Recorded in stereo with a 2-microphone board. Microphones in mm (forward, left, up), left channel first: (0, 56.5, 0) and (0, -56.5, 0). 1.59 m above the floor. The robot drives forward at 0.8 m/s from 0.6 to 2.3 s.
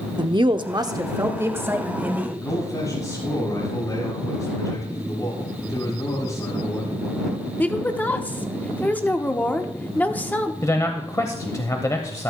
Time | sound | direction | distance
0.2 | a woman speaking | 45° right (ahead or behind) | 0.8 m
2.4 | a man speaking | 35° left (ahead or behind) | 5.5 m
7.6 | a woman speaking | 15° left (ahead or behind) | 0.9 m
10.6 | a man speaking | 30° left (ahead or behind) | 0.9 m